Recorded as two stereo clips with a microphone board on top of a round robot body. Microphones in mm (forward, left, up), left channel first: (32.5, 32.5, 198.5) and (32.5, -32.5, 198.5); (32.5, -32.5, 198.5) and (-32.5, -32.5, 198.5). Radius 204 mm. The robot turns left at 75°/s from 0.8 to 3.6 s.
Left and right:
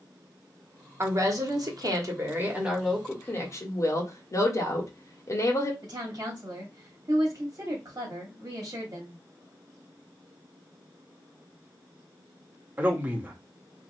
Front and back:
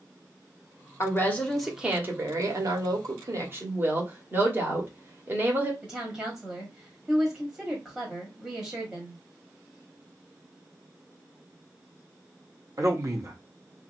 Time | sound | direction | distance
1.0 | a woman speaking | 40° right | 1.3 m
5.8 | a woman speaking | 105° right | 1.3 m
12.8 | a man speaking | 150° right | 1.3 m